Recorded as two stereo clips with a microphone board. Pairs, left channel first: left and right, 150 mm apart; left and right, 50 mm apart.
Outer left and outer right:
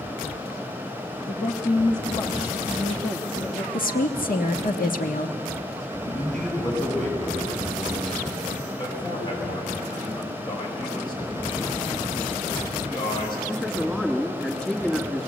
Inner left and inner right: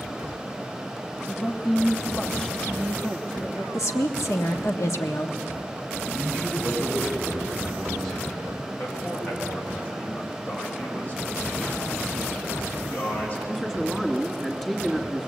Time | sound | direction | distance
1.3 | a woman speaking | 40° left (ahead or behind) | 1.4 m
3.7 | a woman speaking | 70° left (ahead or behind) | 1.4 m
6.0 | a man speaking | 5° left (ahead or behind) | 5.5 m
8.8 | a man speaking | 30° left (ahead or behind) | 5.5 m
13.5 | a man speaking | 5° left (ahead or behind) | 2 m